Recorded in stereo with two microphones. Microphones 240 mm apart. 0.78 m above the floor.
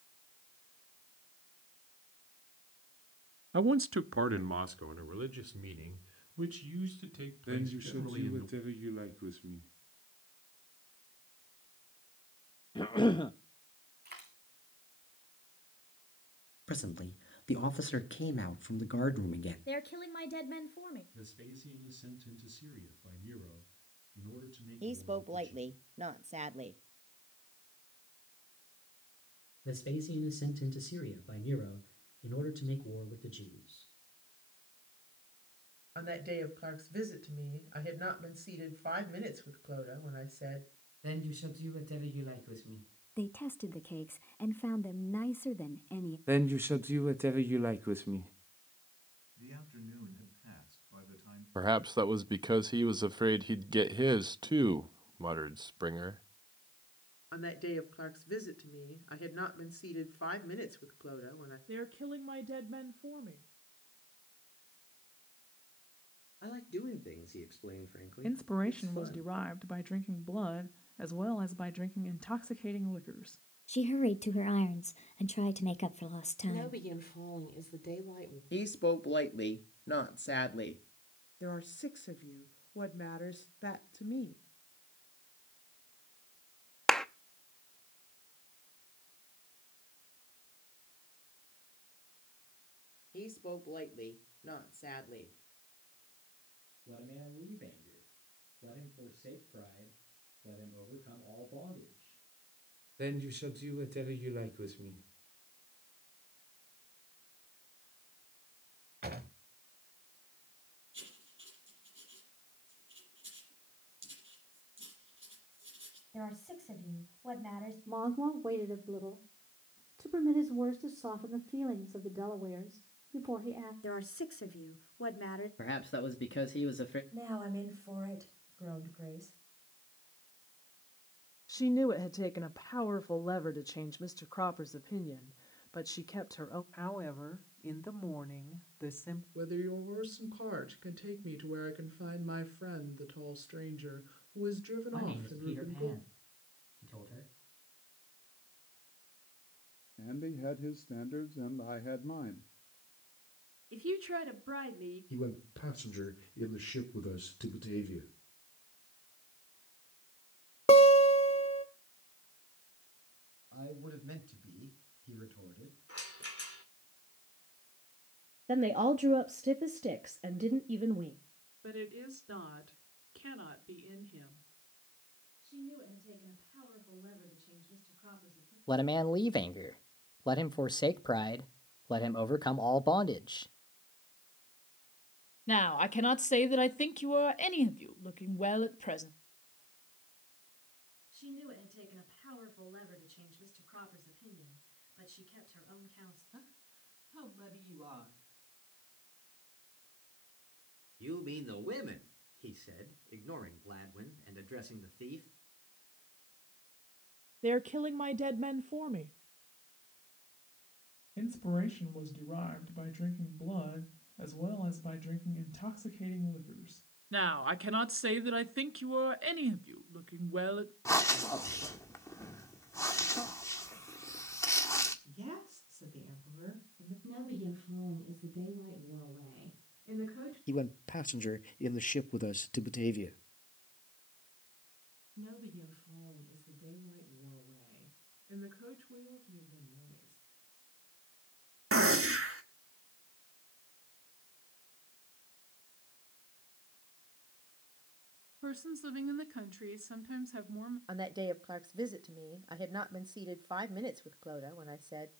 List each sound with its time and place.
3.5 s a man speaking: 55° right (ahead or behind), 0.6 m; by 8.5 s 80° right, 4.5 m
7.5 s a man speaking: 60° right (ahead or behind), 1.5 m
12.8 s a cough: 20° left (ahead or behind), 0.6 m
14.1 s a dropped coin: 40° right (ahead or behind), 7.5 m
16.7 s a man speaking: 55° left (ahead or behind), 1.5 m
19.7 s a woman speaking: 45° left (ahead or behind), 1.6 m
21.1 s a man speaking: 55° right (ahead or behind), 6 m
24.8 s a woman speaking: 30° right (ahead or behind), 0.7 m
29.6 s a man speaking: 60° left (ahead or behind), 3.5 m
36.0 s a woman speaking: 40° right (ahead or behind), 4 m
41.0 s a man speaking: 75° right (ahead or behind), 4.5 m
43.2 s a woman speaking: 10° left (ahead or behind), 0.9 m
46.3 s a man speaking: 10° right (ahead or behind), 0.8 m
49.4 s a man speaking: 80° right, 5 m
51.5 s a man speaking: 20° right (ahead or behind), 0.6 m
57.3 s a woman speaking: 70° left (ahead or behind), 2 m
61.7 s a woman speaking: 55° right (ahead or behind), 1.2 m
66.4 s a man speaking: 45° left (ahead or behind), 1.8 m
68.2 s a woman speaking: 5° left (ahead or behind), 0.9 m
73.7 s a woman speaking: 30° left (ahead or behind), 0.9 m
76.5 s a woman speaking: 40° left (ahead or behind), 3 m
78.5 s a woman speaking: 50° left (ahead or behind), 1.4 m
81.4 s a woman speaking: 50° left (ahead or behind), 1.4 m
86.9 s a clap: centre (ahead or behind), 0.8 m
93.1 s a woman speaking: 35° left (ahead or behind), 1.9 m
96.9 s a man speaking: 40° right (ahead or behind), 10 m
103.0 s a man speaking: 45° right (ahead or behind), 2.5 m
109.0 s a drawer: 40° right (ahead or behind), 1.1 m
110.9 s writing: 55° right (ahead or behind), 5.5 m
116.1 s a woman speaking: 5° right (ahead or behind), 5 m
117.9 s a woman speaking: 15° right (ahead or behind), 2.0 m
123.8 s a woman speaking: 65° left (ahead or behind), 1.6 m
125.6 s a man speaking: 55° left (ahead or behind), 1.1 m
127.1 s a woman speaking: 15° right (ahead or behind), 4.5 m
131.5 s a woman speaking: 15° left (ahead or behind), 0.8 m
136.7 s a woman speaking: 10° left (ahead or behind), 1.5 m
139.3 s a woman speaking: 65° right (ahead or behind), 3.5 m
144.9 s a man speaking: 10° right (ahead or behind), 6 m
150.0 s a man speaking: 35° left (ahead or behind), 0.7 m
153.7 s a woman speaking: 65° right (ahead or behind), 2.0 m
155.1 s a man speaking: 75° left (ahead or behind), 2.5 m
160.7 s a guitar: 25° left (ahead or behind), 1.1 m
163.5 s a man speaking: 75° right (ahead or behind), 4.5 m
165.9 s a rattle: 70° left (ahead or behind), 3 m
168.5 s a woman speaking: 30° right (ahead or behind), 1.1 m
171.6 s a woman speaking: 70° right (ahead or behind), 2.5 m
175.4 s a woman speaking: 30° right (ahead or behind), 8 m
178.7 s a man speaking: 20° left (ahead or behind), 0.7 m
185.5 s a woman speaking: 30° left (ahead or behind), 0.9 m
191.1 s a woman speaking: 65° right (ahead or behind), 6 m
196.3 s a man speaking: 20° right (ahead or behind), 6 m
201.0 s a man speaking: 70° right (ahead or behind), 2.5 m
207.4 s a woman speaking: 30° right (ahead or behind), 0.5 m
211.2 s a woman speaking: 30° left (ahead or behind), 3.5 m
217.1 s a woman speaking: 60° right (ahead or behind), 1.2 m
220.8 s breathing: 10° left (ahead or behind), 1.5 m
225.1 s a woman speaking: 30° right (ahead or behind), 8 m
227.0 s a woman speaking: 55° right (ahead or behind), 9 m
230.5 s a man speaking: 35° left (ahead or behind), 0.7 m
235.2 s a woman speaking: 65° right (ahead or behind), 7.5 m
241.7 s a gunshot: 65° right (ahead or behind), 1.3 m
248.4 s a woman speaking: 60° right (ahead or behind), 1.4 m
250.9 s a woman speaking: 20° right (ahead or behind), 1.1 m